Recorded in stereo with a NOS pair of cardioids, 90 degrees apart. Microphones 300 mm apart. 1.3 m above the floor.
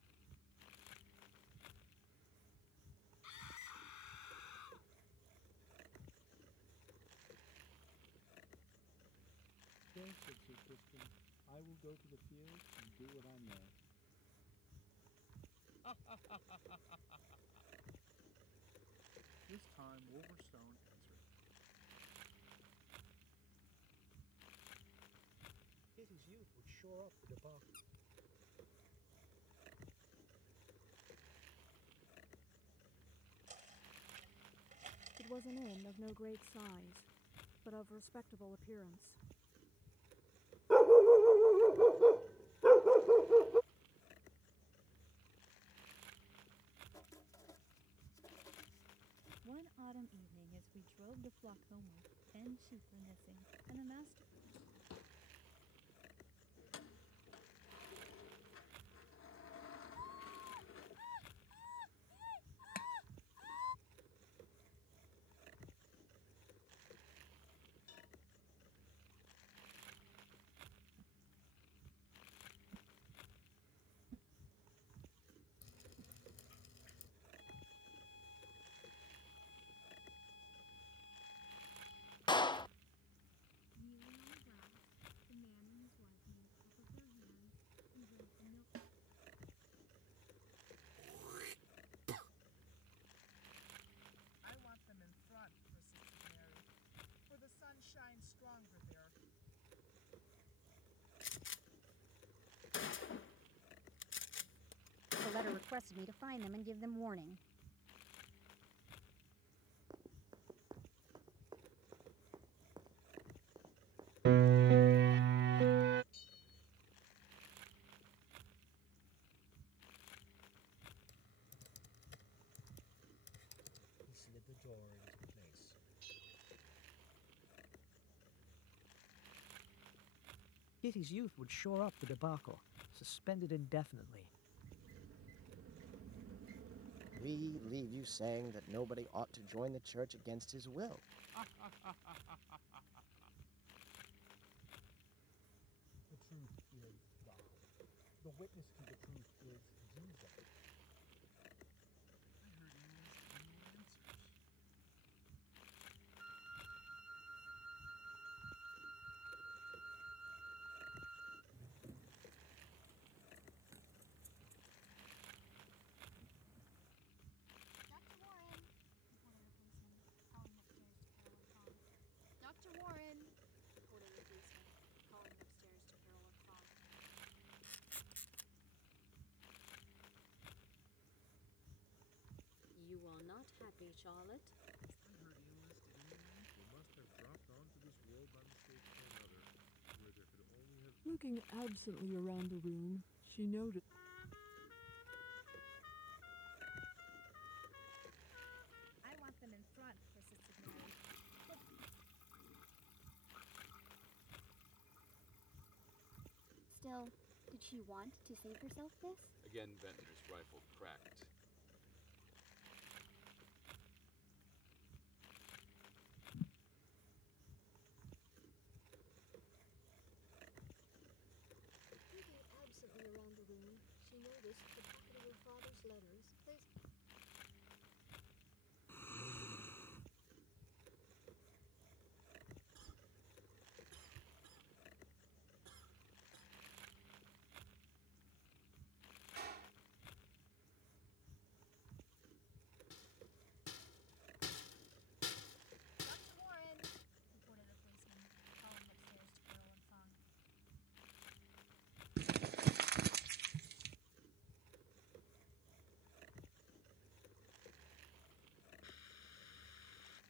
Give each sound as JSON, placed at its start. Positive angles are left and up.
{"t": 3.2, "sound": "a scream", "azimuth_deg": 70}
{"t": 9.9, "sound": "a man speaking", "azimuth_deg": 20}
{"t": 15.8, "sound": "laughter", "azimuth_deg": 20}
{"t": 19.5, "sound": "a man speaking", "azimuth_deg": -45}
{"t": 26.0, "sound": "a man speaking", "azimuth_deg": -25}
{"t": 27.7, "sound": "a squeak", "azimuth_deg": 30}
{"t": 33.5, "sound": "knocking", "azimuth_deg": -25}
{"t": 35.2, "sound": "a woman speaking", "azimuth_deg": 5}
{"t": 40.7, "sound": "a dog barking", "azimuth_deg": 0}
{"t": 46.9, "sound": "writing", "azimuth_deg": 10}
{"t": 49.4, "sound": "a woman speaking", "azimuth_deg": -25}
{"t": 54.3, "sound": "a drawer", "azimuth_deg": 60}
{"t": 56.6, "sound": "keys jangling", "azimuth_deg": 45}
{"t": 60.0, "sound": "a scream", "azimuth_deg": 60}
{"t": 62.8, "sound": "chopping", "azimuth_deg": 30}
{"t": 67.9, "sound": "a cowbell", "azimuth_deg": 55}
{"t": 71.0, "sound": "a whoosh", "azimuth_deg": -35}
{"t": 75.6, "sound": "dripping", "azimuth_deg": 45}
{"t": 77.4, "sound": "a violin", "azimuth_deg": 50}
{"t": 82.3, "sound": "a clap", "azimuth_deg": 15}
{"t": 83.8, "sound": "a woman speaking", "azimuth_deg": 55}
{"t": 88.8, "sound": "a snare drum", "azimuth_deg": -50}
{"t": 91.0, "sound": "throat clearing", "azimuth_deg": -50}
{"t": 94.4, "sound": "a woman speaking", "azimuth_deg": 45}
{"t": 101.2, "sound": "a gunshot", "azimuth_deg": 45}
{"t": 105.2, "sound": "a woman speaking", "azimuth_deg": -10}
{"t": 109.9, "sound": "running footsteps", "azimuth_deg": -15}
{"t": 114.2, "sound": "a piano", "azimuth_deg": -40}
{"t": 116.1, "sound": "a bell", "azimuth_deg": 55}
{"t": 121.1, "sound": "typing on a keyboard", "azimuth_deg": 40}
{"t": 124.1, "sound": "a man speaking", "azimuth_deg": 30}
{"t": 126.0, "sound": "a bell", "azimuth_deg": -60}
{"t": 130.8, "sound": "a man speaking", "azimuth_deg": 70}
{"t": 134.5, "sound": "a sliding door", "azimuth_deg": -50}
{"t": 137.2, "sound": "a man speaking", "azimuth_deg": -15}
{"t": 141.3, "sound": "laughter", "azimuth_deg": -60}
{"t": 146.1, "sound": "a man speaking", "azimuth_deg": 15}
{"t": 152.4, "sound": "a man speaking", "azimuth_deg": 50}
{"t": 156.2, "sound": "a flute", "azimuth_deg": -5}
{"t": 161.5, "sound": "running footsteps", "azimuth_deg": -10}
{"t": 167.9, "sound": "a woman speaking", "azimuth_deg": 65}
{"t": 172.4, "sound": "a woman speaking", "azimuth_deg": -55}
{"t": 177.6, "sound": "a camera shutter", "azimuth_deg": 5}
{"t": 182.8, "sound": "a woman speaking", "azimuth_deg": 45}
{"t": 185.1, "sound": "a man speaking", "azimuth_deg": 55}
{"t": 186.6, "sound": "a man speaking", "azimuth_deg": 70}
{"t": 191.1, "sound": "a woman speaking", "azimuth_deg": 5}
{"t": 193.9, "sound": "a trumpet", "azimuth_deg": 60}
{"t": 199.0, "sound": "a woman speaking", "azimuth_deg": -30}
{"t": 200.6, "sound": "a toilet flushing", "azimuth_deg": 65}
{"t": 206.7, "sound": "a woman speaking", "azimuth_deg": -5}
{"t": 209.4, "sound": "a man speaking", "azimuth_deg": 0}
{"t": 216.3, "sound": "a thud", "azimuth_deg": 65}
{"t": 222.1, "sound": "a woman speaking", "azimuth_deg": 65}
{"t": 226.8, "sound": "footsteps", "azimuth_deg": 45}
{"t": 228.9, "sound": "snoring", "azimuth_deg": 5}
{"t": 232.8, "sound": "a cough", "azimuth_deg": -65}
{"t": 239.4, "sound": "a clap", "azimuth_deg": -30}
{"t": 242.9, "sound": "a rattle", "azimuth_deg": 50}
{"t": 246.1, "sound": "a woman speaking", "azimuth_deg": 45}
{"t": 252.2, "sound": "crumpling", "azimuth_deg": -35}
{"t": 258.8, "sound": "a hiss", "azimuth_deg": 60}